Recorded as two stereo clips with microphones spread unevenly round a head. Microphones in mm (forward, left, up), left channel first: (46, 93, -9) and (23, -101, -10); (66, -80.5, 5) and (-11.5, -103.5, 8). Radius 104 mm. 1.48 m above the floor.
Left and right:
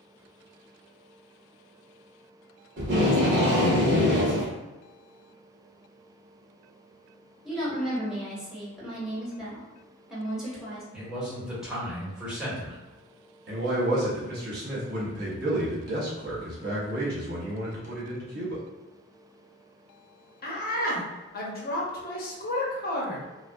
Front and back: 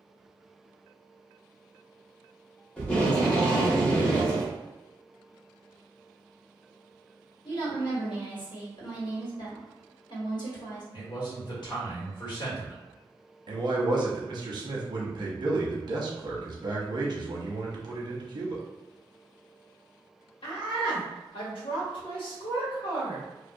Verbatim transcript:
You don't remember me, I see, but my name is Belle. And once or twice... It wasn't the time for sentiment. And why was it that Mister Smith wouldn't pay Billy, the desk clerk, his back wages when he wanted to put it into Cuba? Ah! I've dropped my scorecard.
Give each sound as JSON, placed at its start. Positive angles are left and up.
{"t": 2.8, "sound": "tape being pulled", "azimuth_deg": -60, "distance_m": 1.2}
{"t": 7.5, "sound": "a woman speaking", "azimuth_deg": -10, "distance_m": 1.5}
{"t": 10.9, "sound": "a man speaking", "azimuth_deg": -10, "distance_m": 1.4}
{"t": 13.5, "sound": "a man speaking", "azimuth_deg": -140, "distance_m": 0.9}
{"t": 20.4, "sound": "a woman speaking", "azimuth_deg": 40, "distance_m": 0.8}